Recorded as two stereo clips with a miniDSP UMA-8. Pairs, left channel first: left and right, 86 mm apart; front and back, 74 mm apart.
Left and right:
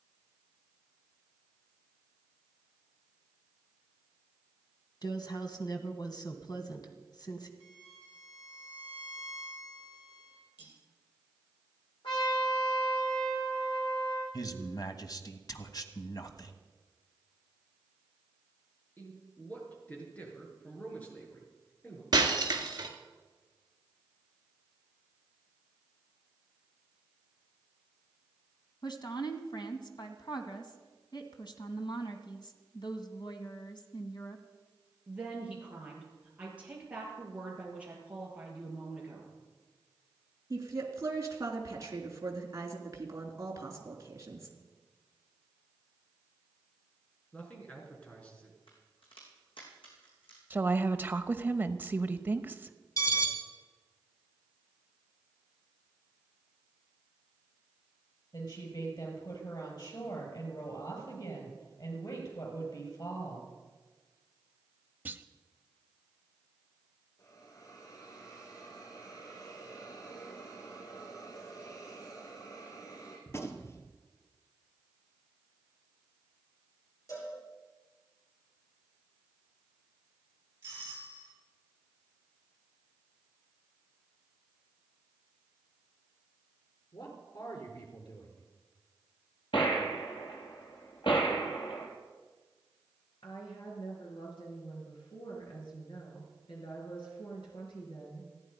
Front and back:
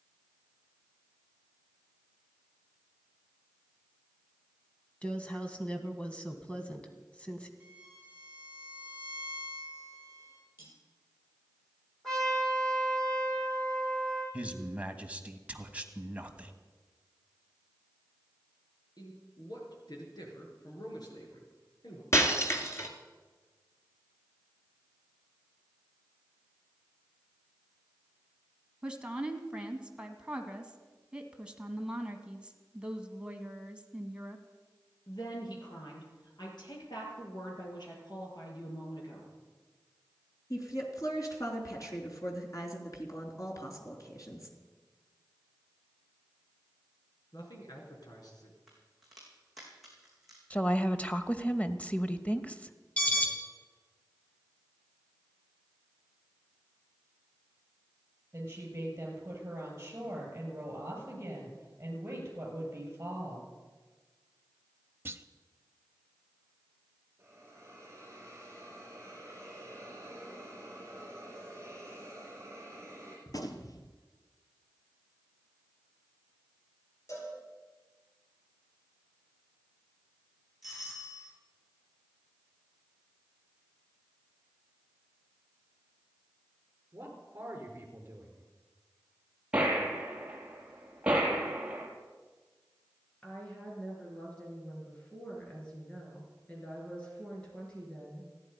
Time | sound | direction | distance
5.0 | a woman speaking | 70° left | 2 m
7.6 | a violin | 120° left | 6 m
10.6 | cutlery clinking | 120° left | 4.5 m
12.0 | a trumpet | 80° left | 9.5 m
14.3 | a man speaking | 115° left | 1.5 m
19.0 | a man speaking | 20° left | 5 m
22.1 | breaking glass | 50° right | 2 m
28.8 | a woman speaking | 105° left | 1.8 m
35.1 | a woman speaking | 15° right | 6 m
40.5 | a woman speaking | 40° right | 3.5 m
47.3 | a man speaking | 15° left | 4.5 m
48.7 | a crack | 90° left | 5 m
50.5 | a woman speaking | 50° right | 1.0 m
53.0 | an alarm | 65° left | 2.5 m
58.3 | a woman speaking | 120° left | 6.5 m
65.0 | a clunk | 145° right | 0.8 m
67.2 | a hiss | 130° left | 8 m
73.3 | a gunshot | 30° left | 1.5 m
77.1 | a cowbell | 40° left | 7 m
80.6 | a doorbell | 35° right | 7.5 m
86.9 | a man speaking | 115° left | 5 m
89.5 | a gunshot | 105° left | 3.5 m
93.2 | a woman speaking | 75° left | 5.5 m